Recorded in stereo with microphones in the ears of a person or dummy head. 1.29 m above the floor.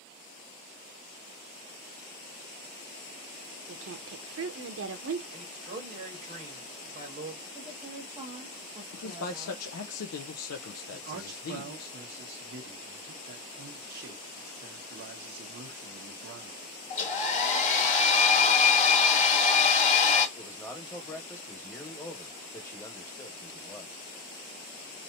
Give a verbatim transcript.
You can't pick fruit in the dead of winter. An Extraordinary Dream by Lord... Is it very far? It is by such accidental circumstances as these. Versus Vivi, I took that neat shape that characterizes emotion in the ground. It was not until breakfast was nearly over that she understood who he was.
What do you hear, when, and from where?
3.7 s a woman speaking: 80° right, 0.9 m
5.3 s a woman speaking: 35° right (ahead or behind), 1.4 m
7.5 s a woman speaking: 15° right (ahead or behind), 1.0 m
8.9 s a man speaking: 85° left, 0.6 m
10.9 s a man speaking: 50° right (ahead or behind), 1.1 m
16.9 s a hair dryer: 40° left (ahead or behind), 1.2 m
20.4 s a man speaking: 10° left (ahead or behind), 1.3 m